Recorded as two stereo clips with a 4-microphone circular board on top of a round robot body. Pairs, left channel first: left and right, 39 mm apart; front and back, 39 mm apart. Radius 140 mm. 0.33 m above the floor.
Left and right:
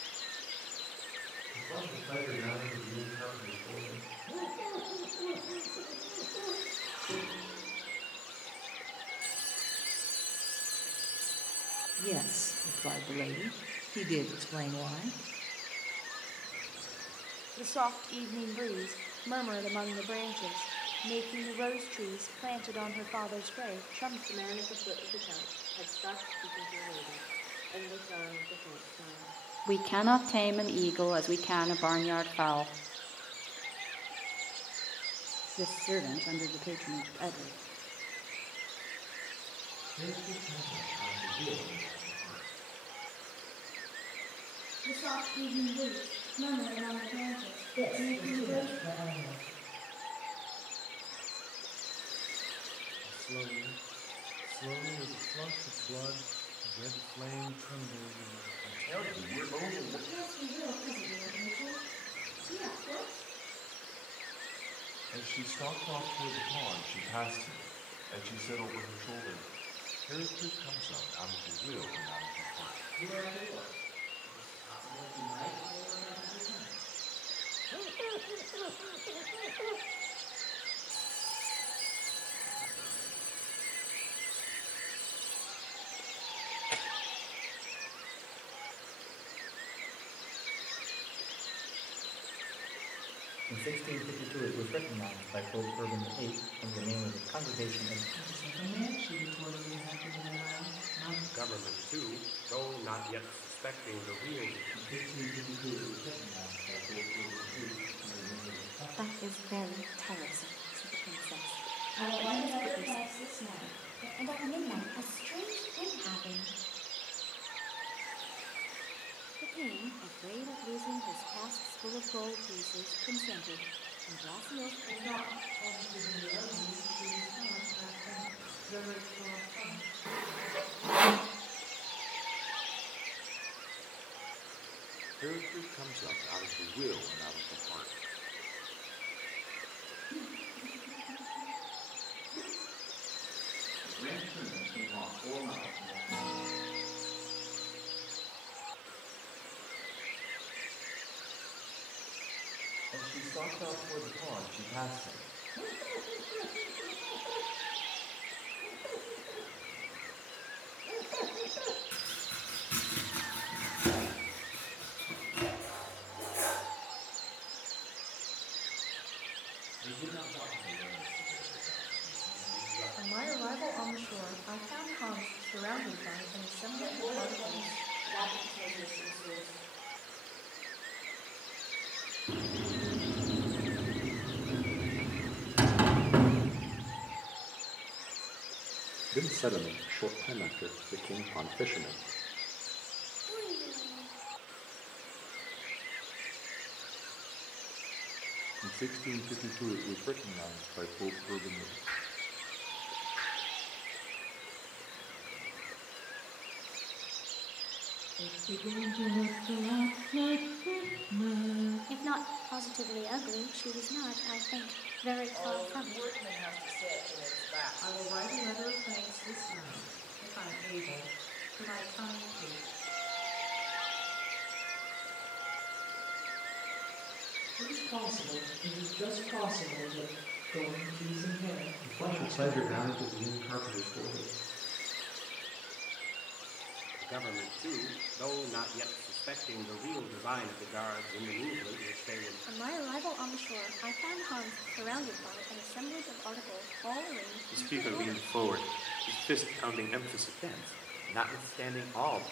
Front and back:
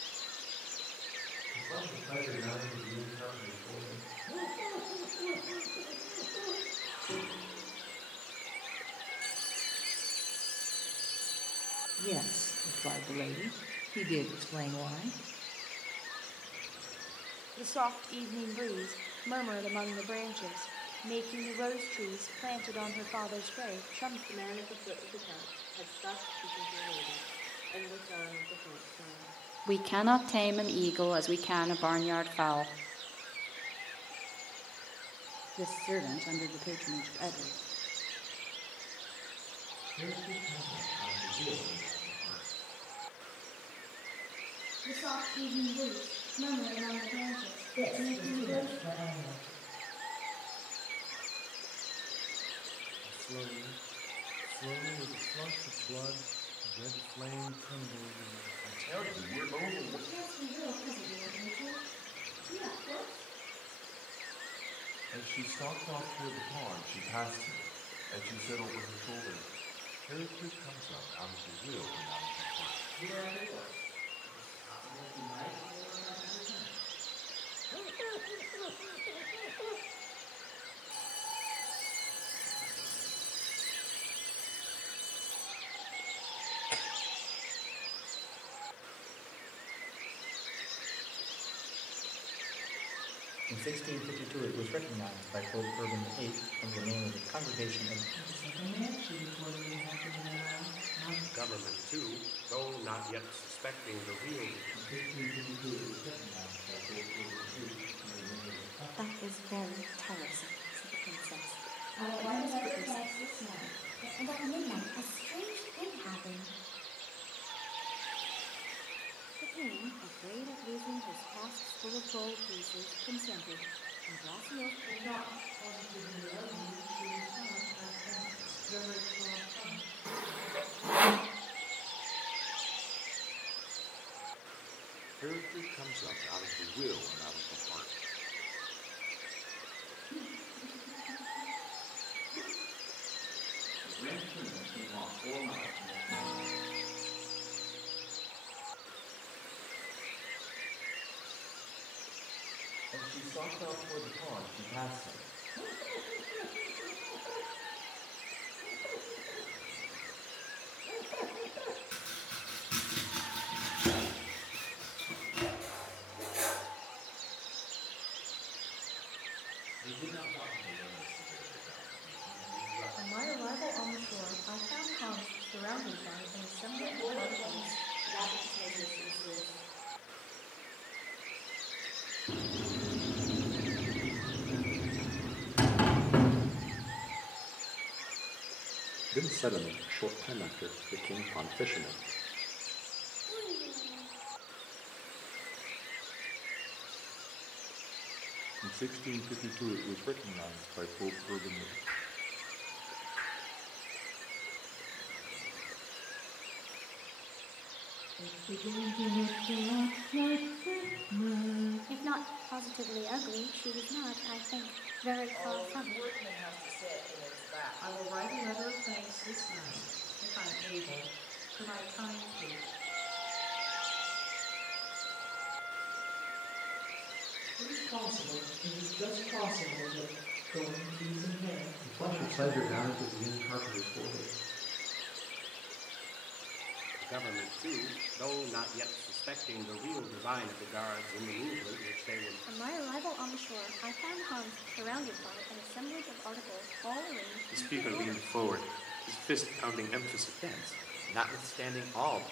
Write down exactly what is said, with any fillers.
Yes, replied the lady. He did explain why. The soft evening breeze murmured among the branches, making the rose trees planted on her father's grave tremble. The man at the foot of the couch had stopped speaking to the lady and looked on with a faint smile. We cannot tame an eagle as we can a barnyard fowl. This servant under the patronage of Edward. The soft evening breeze murmured among the branches, making the rose trees. Slowly, slowly, with a flush of blood, the red flame trembled. I tell you, we're over. Yes, we will, presently, Rachel. Yeah, of course. As she stalked off toward the pond, she passed him, and she said over her shoulder, "Hereford comes up out of the will and out of the heart." You are at the door. It's possible you might or not have the time. In sixteen fifty-two, it was recognized by Pope Urban the eighth under the name of the Congregation of Government, too, though not yet suspecting the real. That is very tiresome, said the princess. I wonder what it was this night. And at midnight, a strange thing happened. The king, afraid of losing his casks full of gold pieces, consented, and Glacios could not Hereford comes up out of the will and out of the heart. The grand tournament came on four miles from that night. As she stalked off toward the pond, she passed him. They did not want to learn the severity. On my arrival on the shore, I found Hans surrounded by an assembly of partisans. That was Pegasus. Then suddenly, a short time after, the king upon fishermen. In sixteen fifty-two, it was recognized by Pope Urban the eighth. If not positively ugly, she was not, I think, very far oh, from it. Workman has to say it in its back. I will write a letter of thanks this night, if I'm able, to my time too. It is possible, it is just possible that going keys in hair. The flush of cider down into the young carpenter's forehead. Government, too, though not yet suspecting the real design of the guards in the movement which they would... On my arrival on the shore, I found Hans surrounded by an assemblage of articles all arranged... The speaker leaned forward, his fist pounding emphasis against, notwithstanding all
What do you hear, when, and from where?
1.5 s a man speaking: straight ahead, 8 m
4.3 s a squeak: 60° left, 4 m
6.8 s dishes clattering: 5° right, 3.5 m
9.2 s a bell: 55° right, 1.8 m
12.0 s a woman speaking: 25° left, 1.5 m
17.6 s a woman speaking: 135° right, 1.0 m
24.3 s a woman speaking: 70° right, 1.4 m
29.7 s a woman speaking: 95° left, 0.9 m
35.6 s a woman speaking: 55° right, 1.0 m
40.0 s a man speaking: 55° left, 6.5 m
44.9 s a woman speaking: 65° left, 4.5 m
47.8 s a woman speaking: 30° left, 8.5 m
53.0 s a man speaking: 35° left, 2 m
58.6 s a man speaking: 85° left, 3 m
60.1 s a woman speaking: 15° right, 5.5 m
65.1 s a man speaking: 30° left, 2.5 m
70.1 s a man speaking: 10° left, 2.5 m
73.0 s a man speaking: 10° left, 9 m
77.7 s a squeak: 45° right, 0.5 m
80.9 s a bell: 135° left, 2 m
86.7 s tearing paper: 40° left, 1.2 m
93.5 s a man speaking: 100° left, 2 m
98.2 s a woman speaking: 15° left, 5 m
101.3 s a man speaking: 70° left, 1.9 m
104.7 s a man speaking: 25° left, 6.5 m
109.0 s a woman speaking: 50° right, 1.5 m
112.0 s a woman speaking: 10° right, 10 m
114.2 s a woman speaking: 30° left, 3.5 m
119.4 s a woman speaking: 15° right, 1.0 m
124.8 s a woman speaking: 50° left, 7.5 m
130.1 s sawing: 140° right, 0.9 m
135.2 s a man speaking: 85° right, 1.2 m
140.1 s a giggle: 20° left, 9.5 m
143.8 s a man speaking: 15° left, 7 m
146.1 s a guitar: 15° left, 8.5 m
152.9 s a man speaking: 15° right, 2 m
155.6 s a squeak: 5° left, 2.5 m
161.9 s chopping: 60° left, 4.5 m
165.6 s cutlery clinking: 100° left, 4.5 m
169.8 s a man speaking: 55° left, 6.5 m
173.0 s a woman speaking: 5° right, 2.5 m
176.8 s a woman speaking: 35° left, 9.5 m
182.3 s a sliding door: 50° right, 1.3 m
189.1 s a man speaking: 135° right, 1.1 m
193.3 s a child speaking: 5° right, 1.8 m
198.6 s a man speaking: 135° left, 1.2 m
201.9 s a whoosh: 35° left, 10 m
208.2 s singing: straight ahead, 3.5 m
211.9 s a woman speaking: 165° left, 1.4 m
215.3 s a woman speaking: 10° right, 2.5 m
217.8 s a woman speaking: 115° left, 3 m
222.8 s a flute: 50° left, 6.5 m
227.6 s a woman speaking: 25° left, 8 m
231.8 s a man speaking: 40° left, 5.5 m
237.0 s a man speaking: 125° left, 1.6 m
242.5 s a woman speaking: 35° left, 1.3 m
247.5 s a man speaking: 125° right, 1.5 m
250.4 s a man speaking: 95° left, 1.3 m